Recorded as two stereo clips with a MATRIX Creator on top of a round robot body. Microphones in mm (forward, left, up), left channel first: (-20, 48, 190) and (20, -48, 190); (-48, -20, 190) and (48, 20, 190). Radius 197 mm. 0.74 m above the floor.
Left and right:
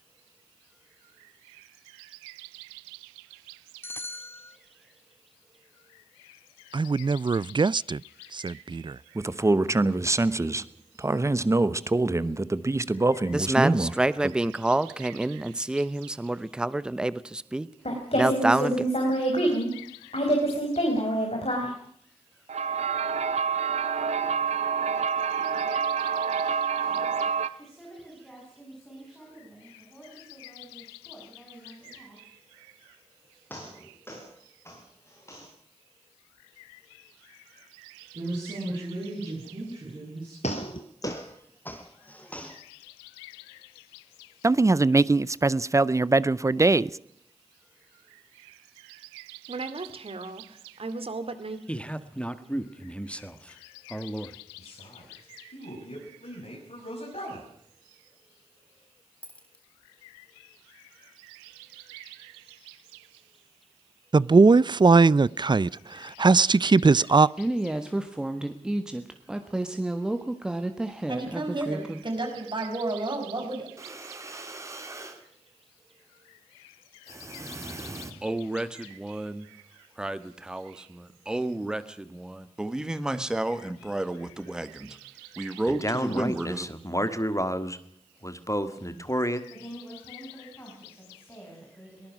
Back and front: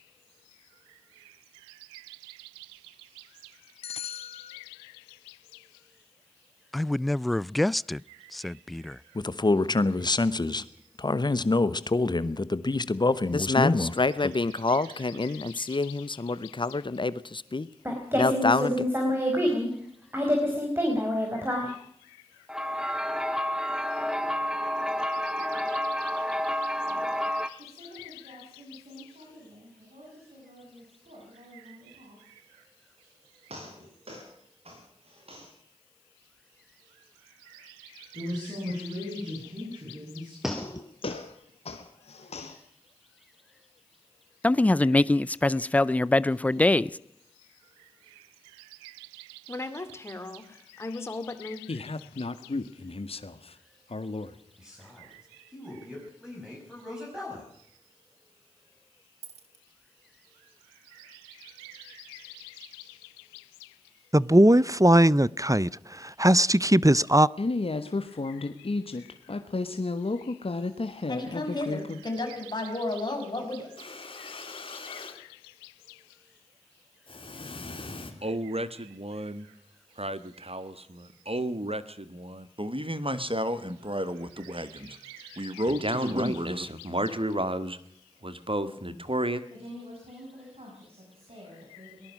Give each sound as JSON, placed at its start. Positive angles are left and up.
{"t": 3.8, "sound": "a bell", "azimuth_deg": 180, "distance_m": 0.7}
{"t": 6.7, "sound": "a man speaking", "azimuth_deg": -70, "distance_m": 0.5}
{"t": 9.2, "sound": "a man speaking", "azimuth_deg": -125, "distance_m": 1.3}
{"t": 13.3, "sound": "a man speaking", "azimuth_deg": -145, "distance_m": 1.1}
{"t": 17.9, "sound": "a woman speaking", "azimuth_deg": 90, "distance_m": 4.5}
{"t": 22.5, "sound": "a bell", "azimuth_deg": -60, "distance_m": 0.5}
{"t": 27.6, "sound": "a woman speaking", "azimuth_deg": 25, "distance_m": 8.0}
{"t": 33.5, "sound": "footsteps", "azimuth_deg": 40, "distance_m": 7.0}
{"t": 38.1, "sound": "a woman speaking", "azimuth_deg": -25, "distance_m": 9.5}
{"t": 40.4, "sound": "footsteps", "azimuth_deg": 105, "distance_m": 0.8}
{"t": 44.4, "sound": "a man speaking", "azimuth_deg": -90, "distance_m": 0.8}
{"t": 49.5, "sound": "a woman speaking", "azimuth_deg": -90, "distance_m": 2.5}
{"t": 51.7, "sound": "a man speaking", "azimuth_deg": -170, "distance_m": 1.7}
{"t": 54.6, "sound": "a man speaking", "azimuth_deg": 105, "distance_m": 6.0}
{"t": 59.2, "sound": "a dropped coin", "azimuth_deg": 35, "distance_m": 0.7}
{"t": 64.1, "sound": "a man speaking", "azimuth_deg": -30, "distance_m": 0.6}
{"t": 67.4, "sound": "a woman speaking", "azimuth_deg": -150, "distance_m": 1.6}
{"t": 71.1, "sound": "a woman speaking", "azimuth_deg": -110, "distance_m": 5.5}
{"t": 73.8, "sound": "breathing", "azimuth_deg": -130, "distance_m": 3.0}
{"t": 78.2, "sound": "a man speaking", "azimuth_deg": 15, "distance_m": 1.4}
{"t": 82.6, "sound": "a man speaking", "azimuth_deg": 15, "distance_m": 1.9}
{"t": 85.7, "sound": "a man speaking", "azimuth_deg": 55, "distance_m": 1.7}
{"t": 89.5, "sound": "a woman speaking", "azimuth_deg": 45, "distance_m": 6.5}